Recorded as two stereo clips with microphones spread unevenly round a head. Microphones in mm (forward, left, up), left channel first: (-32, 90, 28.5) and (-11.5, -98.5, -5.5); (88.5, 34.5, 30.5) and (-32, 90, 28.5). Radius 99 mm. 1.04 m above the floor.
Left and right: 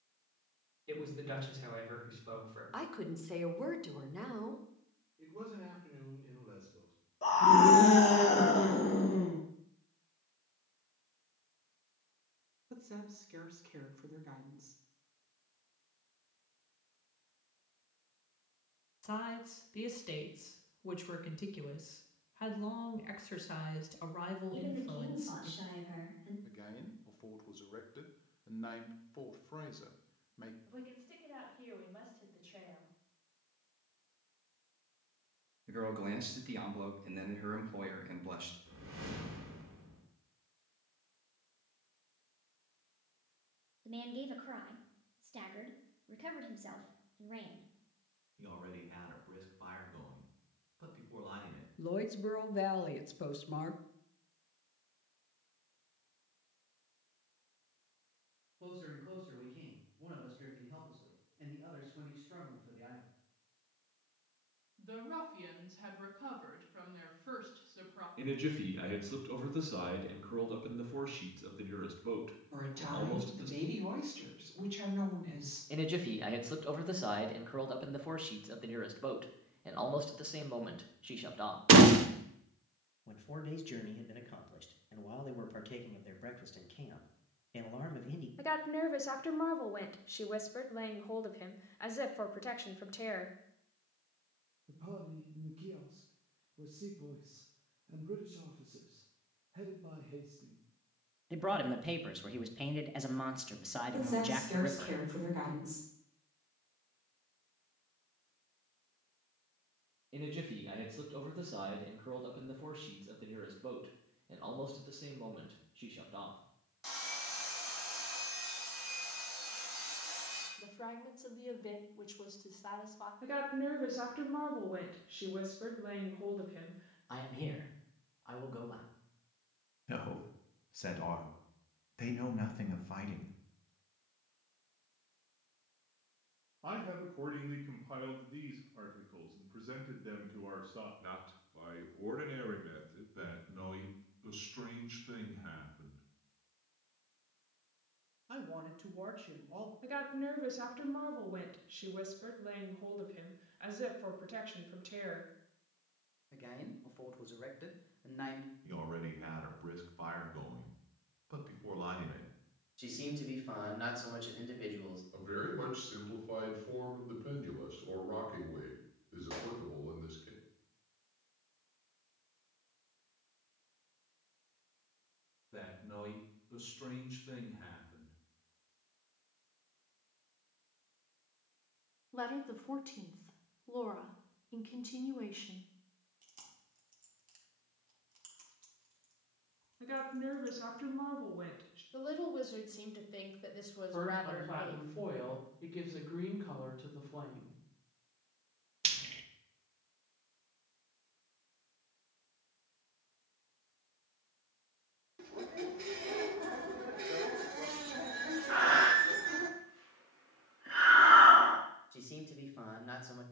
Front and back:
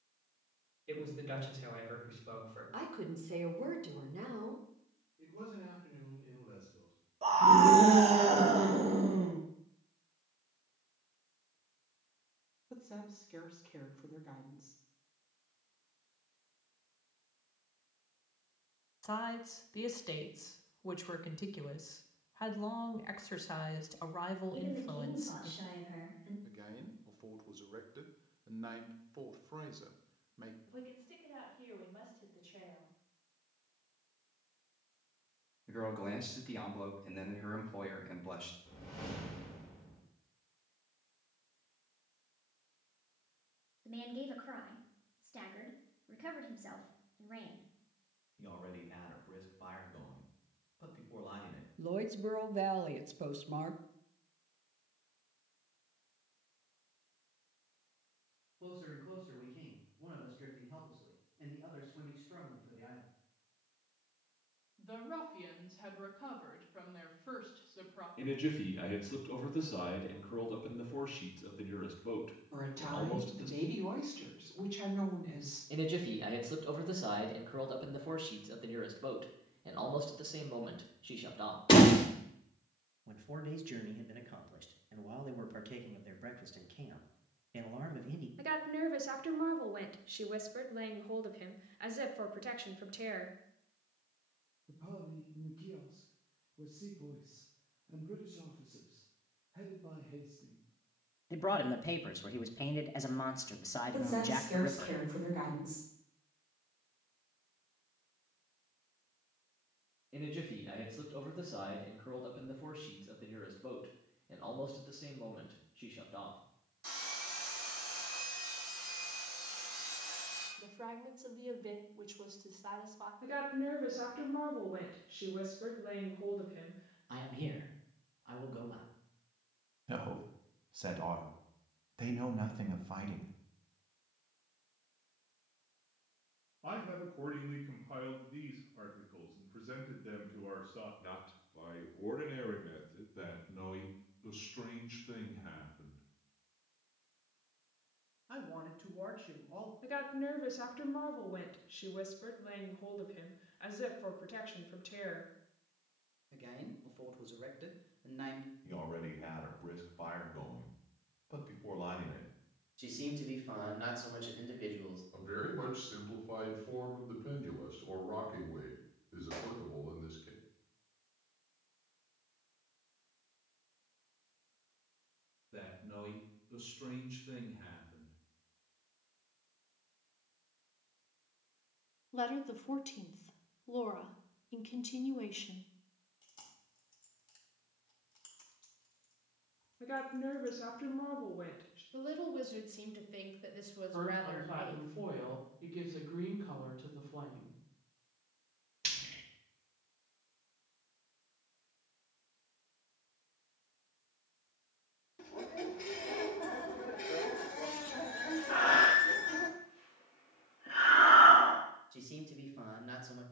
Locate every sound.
0.9 s a man speaking: 150° right, 3 m
2.7 s a woman speaking: 170° right, 1.1 m
5.2 s a man speaking: 150° right, 3.5 m
7.2 s a scream: 150° left, 1.1 m
12.7 s a woman speaking: 120° right, 1.3 m
19.0 s a woman speaking: 40° left, 0.8 m
24.5 s a woman speaking: 150° right, 4 m
26.4 s a man speaking: 165° left, 0.7 m
30.7 s a woman speaking: 170° right, 4 m
35.7 s a man speaking: 115° right, 1.1 m
38.6 s a whoosh: 100° right, 2 m
43.9 s a woman speaking: 130° right, 1.1 m
48.4 s a man speaking: 85° right, 1.7 m
51.8 s a woman speaking: 130° left, 0.7 m
58.6 s a man speaking: 135° right, 2 m
64.8 s a woman speaking: 115° right, 1.8 m
68.2 s a man speaking: 65° right, 1.6 m
72.5 s a woman speaking: 140° right, 3 m
75.7 s a man speaking: 160° right, 0.9 m
81.7 s a door slam: 90° right, 0.6 m
83.1 s a man speaking: 155° left, 1.0 m
88.4 s a woman speaking: 175° left, 0.7 m
94.7 s a man speaking: 135° right, 0.9 m
101.3 s a man speaking: 25° right, 0.6 m
103.9 s a woman speaking: 155° right, 3 m
110.1 s a man speaking: 125° right, 0.9 m
116.8 s sawing: 175° right, 3.5 m
120.6 s a woman speaking: 165° left, 0.8 m
123.2 s a woman speaking: 165° right, 1.0 m
127.1 s a man speaking: 175° left, 1.9 m
129.9 s a man speaking: 125° left, 0.8 m
136.6 s a man speaking: 150° right, 0.9 m
141.0 s a man speaking: 60° right, 1.1 m
143.2 s a man speaking: 70° right, 1.5 m
148.3 s a woman speaking: 130° right, 1.3 m
149.8 s a woman speaking: 50° right, 1.1 m
156.3 s a man speaking: straight behind, 1.1 m
158.6 s a man speaking: 80° right, 1.4 m
162.8 s a man speaking: 170° right, 3 m
165.1 s a man speaking: 135° right, 3 m
169.3 s a gunshot: 150° right, 2.5 m
175.5 s a man speaking: 175° left, 2.5 m
182.1 s a woman speaking: 10° left, 0.5 m
186.2 s chewing: 75° right, 1.0 m
189.8 s a woman speaking: 70° right, 1.6 m
191.9 s a woman speaking: 170° left, 1.2 m
193.9 s a woman speaking: 170° left, 3.5 m
198.8 s frying: 145° right, 0.5 m
205.2 s a squeak: 35° right, 0.7 m
208.5 s breathing: 80° right, 1.9 m
211.9 s a man speaking: straight behind, 1.2 m